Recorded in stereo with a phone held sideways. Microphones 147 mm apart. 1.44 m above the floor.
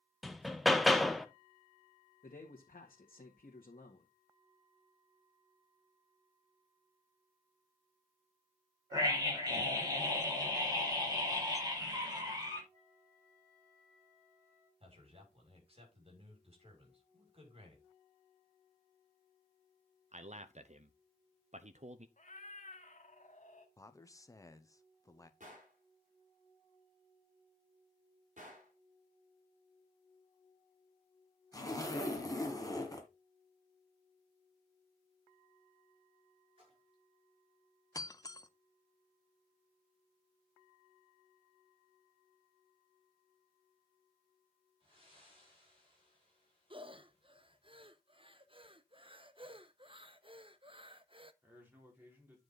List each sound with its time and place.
0.2 s hammering: centre (ahead or behind), 0.8 m
2.2 s a man speaking: 70° left (ahead or behind), 1.8 m
8.9 s a scream: 25° right (ahead or behind), 4.5 m
12.7 s a flute: 50° right (ahead or behind), 4.5 m
14.8 s a man speaking: 40° right (ahead or behind), 5.5 m
20.1 s a man speaking: 50° right (ahead or behind), 0.7 m
22.2 s a cat meowing: 60° left (ahead or behind), 1.4 m
23.8 s a man speaking: 25° left (ahead or behind), 0.8 m
25.4 s a gunshot: 60° right (ahead or behind), 3 m
31.5 s a zipper: 25° left (ahead or behind), 1.8 m
36.6 s a splash: 40° right (ahead or behind), 5 m
38.0 s breaking glass: 25° left (ahead or behind), 0.5 m
44.8 s breathing: 40° right (ahead or behind), 5 m
46.7 s breathing: 35° right (ahead or behind), 0.6 m
51.4 s a man speaking: 15° right (ahead or behind), 4 m